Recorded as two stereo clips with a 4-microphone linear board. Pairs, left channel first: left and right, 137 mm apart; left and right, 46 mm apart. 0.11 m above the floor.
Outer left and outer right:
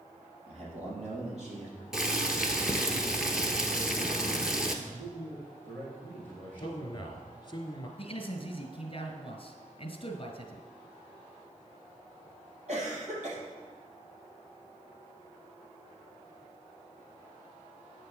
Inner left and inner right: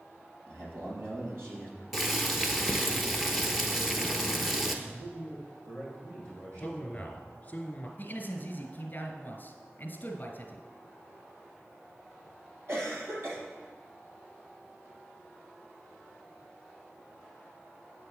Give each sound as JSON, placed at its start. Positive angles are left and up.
{"t": 0.5, "sound": "a man speaking", "side_deg": -55, "distance_m": 3.5}
{"t": 1.9, "sound": "boiling", "side_deg": -5, "distance_m": 1.0}
{"t": 4.8, "sound": "a man speaking", "side_deg": -65, "distance_m": 4.5}
{"t": 6.6, "sound": "a man speaking", "side_deg": 30, "distance_m": 1.3}
{"t": 8.0, "sound": "a man speaking", "side_deg": 40, "distance_m": 1.5}
{"t": 12.7, "sound": "a cough", "side_deg": -55, "distance_m": 3.0}